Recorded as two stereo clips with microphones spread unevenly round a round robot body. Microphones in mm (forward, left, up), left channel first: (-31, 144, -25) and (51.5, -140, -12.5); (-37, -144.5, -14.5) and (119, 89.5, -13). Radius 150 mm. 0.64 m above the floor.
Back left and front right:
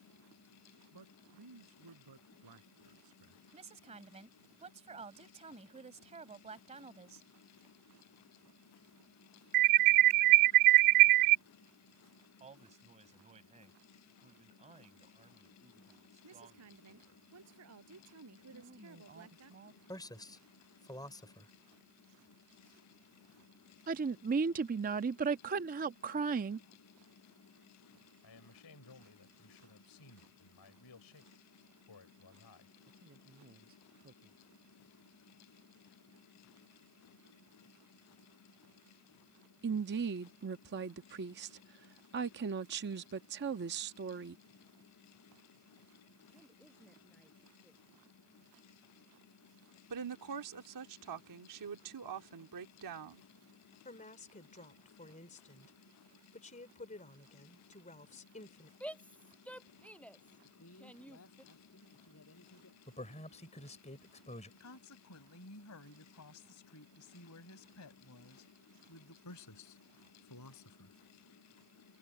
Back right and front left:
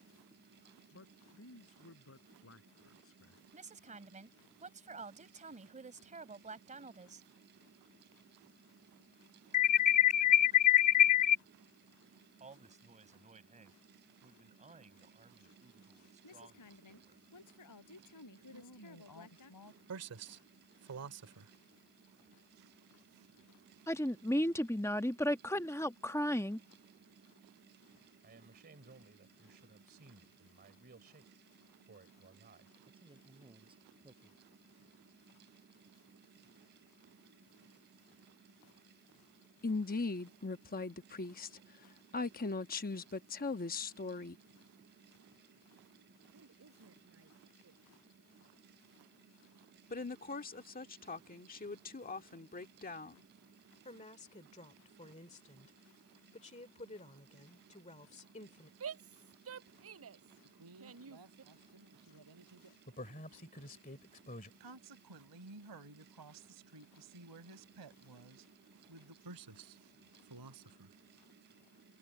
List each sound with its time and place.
0.9 s a man speaking: 85° right
3.5 s a woman speaking: 5° right
9.5 s an alarm: 60° right
12.4 s a man speaking: 5° right
16.2 s a woman speaking: 110° right
18.5 s a woman speaking: 130° right
19.9 s a man speaking: 30° left
23.9 s a woman speaking: 55° right
28.2 s a man speaking: 115° left
32.9 s a man speaking: 15° right
39.6 s a woman speaking: 95° right
46.3 s a woman speaking: 20° left
49.9 s a woman speaking: 70° right
53.9 s a woman speaking: 170° left
58.8 s a shout: 20° left
60.4 s a man speaking: 65° left
62.9 s a man speaking: 175° left
64.6 s a woman speaking: 75° left
69.2 s a man speaking: 80° left